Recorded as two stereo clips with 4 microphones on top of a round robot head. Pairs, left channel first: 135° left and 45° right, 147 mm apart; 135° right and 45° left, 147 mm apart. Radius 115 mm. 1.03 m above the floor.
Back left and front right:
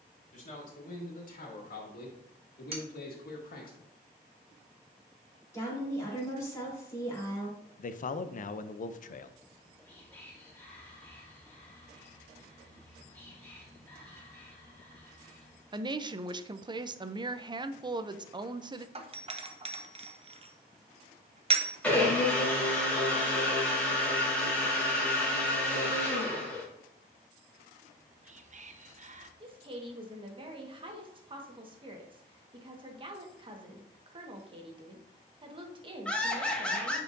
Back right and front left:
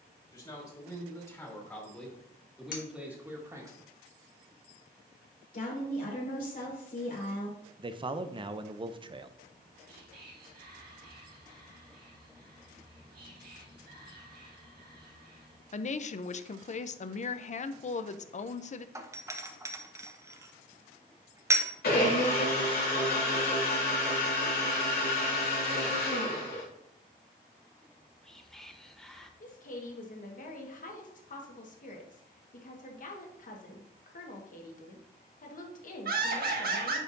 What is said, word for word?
Just know it's the wind in the tower, probably. The wind plays queer pranks. Down in the uttermost South Sea Isle. They followed now in the wolf trail. A nation which can place a mere handful of its own citizens. Miss Katie was in the very highest possible spirits because her gallant cousin, Colonel Katydid, had looked in to make her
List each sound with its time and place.
0.3 s a man speaking: 165° left, 3 m; by 3.7 s 115° left, 1.9 m
2.7 s cutlery clinking: 100° right, 1.1 m
5.5 s a woman speaking: 155° right, 3.5 m
7.8 s a man speaking: 105° left, 0.6 m
9.5 s whispering: 60° left, 3 m
15.7 s a woman speaking: 105° right, 0.6 m
18.9 s a doorbell: 15° right, 0.8 m
21.8 s a blender: 145° right, 3.5 m
27.9 s whispering: 45° right, 0.9 m
29.4 s a woman speaking: 105° right, 1.5 m
36.0 s laughter: 50° left, 1.7 m